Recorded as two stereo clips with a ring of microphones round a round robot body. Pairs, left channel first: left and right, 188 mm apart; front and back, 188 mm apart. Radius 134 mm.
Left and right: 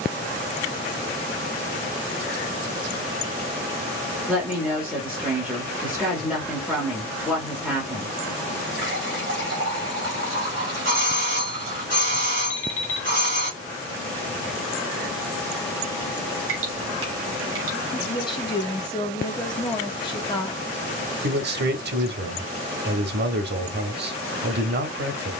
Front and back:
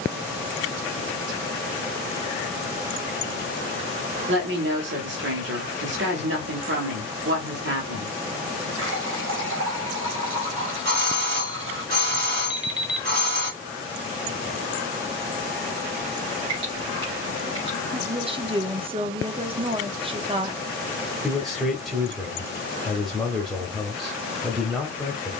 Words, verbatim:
Let me know, said the stranger. Describe nothing from me. What has happened? That's what she do when Sylvia goes north, she thought. He went straight to his room, at his mother's old house, and did not direct her.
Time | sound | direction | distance
4.3 | a woman speaking | 175° right | 1.5 m
8.8 | a running tap | 145° right | 3 m
10.8 | a doorbell | 140° right | 3 m
12.5 | an alarm clock | 95° left | 1.3 m
16.5 | dripping | 105° right | 2.5 m
17.9 | a woman speaking | 145° left | 1.1 m
21.2 | a man speaking | 90° right | 1.2 m